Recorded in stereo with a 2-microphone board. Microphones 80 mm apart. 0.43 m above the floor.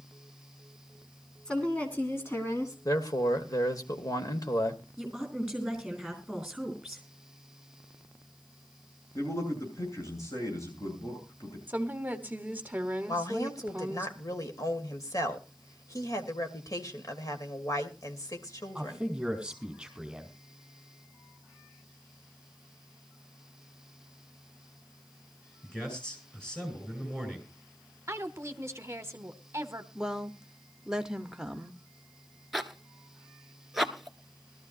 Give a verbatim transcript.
Something that seizes Tyrannus. Therefore, there is but one intellect. You oughtn't to let him have false hopes. They will look at the pictures and say it is a good book. Something that seizes Tyrannus. While Hansel did not really own himself, he had the reputation of having a wife and six children. A figure of speech, Brienne. Guests assembled in the morning. I don't believe Mister Harrison will ever... Well, let him come.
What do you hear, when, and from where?
1.4 s a woman speaking: 10° left (ahead or behind), 3.5 m; by 2.8 s 45° left (ahead or behind), 3.5 m
2.9 s a man speaking: 50° left (ahead or behind), 1.7 m
5.0 s a woman speaking: centre (ahead or behind), 5.5 m
9.2 s a man speaking: 40° left (ahead or behind), 8 m
11.7 s a woman speaking: 20° right (ahead or behind), 1.3 m
13.1 s a woman speaking: 45° left (ahead or behind), 1.8 m
18.8 s a man speaking: 10° right (ahead or behind), 5 m
25.6 s a man speaking: 10° left (ahead or behind), 6.5 m
28.1 s a woman speaking: 35° right (ahead or behind), 1.1 m
29.9 s a woman speaking: 10° right (ahead or behind), 0.8 m
32.5 s a zipper: 5° right (ahead or behind), 0.9 m